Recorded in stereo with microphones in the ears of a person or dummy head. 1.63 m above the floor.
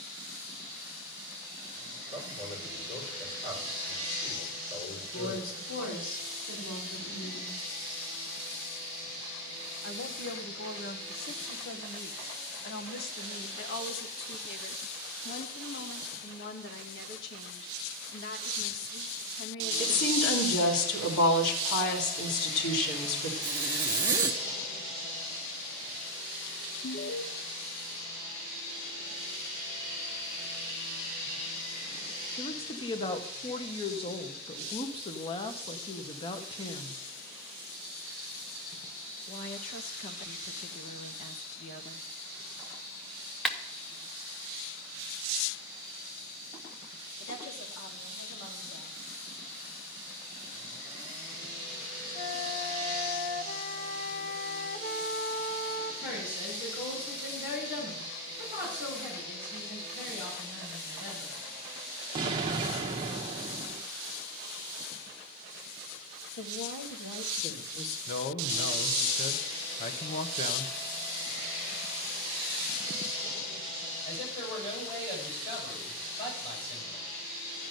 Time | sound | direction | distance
2.1 | a man speaking | 70° left (ahead or behind) | 6 m
5.0 | a woman speaking | 70° left (ahead or behind) | 5.5 m
9.8 | a woman speaking | 60° left (ahead or behind) | 1.5 m
13.6 | a woman speaking | 65° left (ahead or behind) | 2 m
19.8 | a woman speaking | 75° left (ahead or behind) | 3.5 m
23.4 | a zipper | 20° right (ahead or behind) | 0.8 m
26.8 | an alarm | 50° left (ahead or behind) | 0.7 m
32.4 | a woman speaking | 30° left (ahead or behind) | 1.3 m
39.3 | a woman speaking | 50° left (ahead or behind) | 1.5 m
43.5 | a clap | 5° left (ahead or behind) | 0.9 m
47.2 | a woman speaking | 70° left (ahead or behind) | 3.5 m
52.1 | a flute | 50° left (ahead or behind) | 1.3 m
56.0 | a woman speaking | 65° left (ahead or behind) | 8 m
62.1 | an explosion | 25° right (ahead or behind) | 0.9 m
66.4 | a woman speaking | 70° left (ahead or behind) | 1.8 m
68.1 | a man speaking | 45° left (ahead or behind) | 1.0 m
74.0 | a man speaking | 40° left (ahead or behind) | 8.5 m